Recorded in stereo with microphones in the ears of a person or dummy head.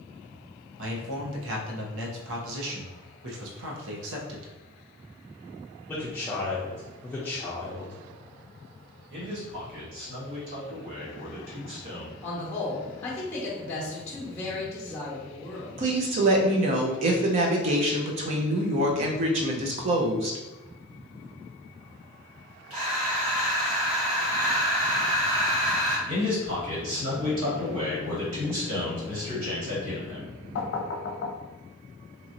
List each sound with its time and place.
0.8 s a man speaking: 80° right, 0.8 m
5.9 s a man speaking: 10° left (ahead or behind), 0.6 m
9.1 s a man speaking: 60° right (ahead or behind), 1.2 m
12.2 s a man speaking: 10° left (ahead or behind), 1.0 m
15.8 s a woman speaking: 40° right (ahead or behind), 0.6 m
22.7 s breathing: 45° right (ahead or behind), 1.4 m
26.1 s a man speaking: 90° right, 1.9 m
30.6 s knocking: 70° left (ahead or behind), 0.6 m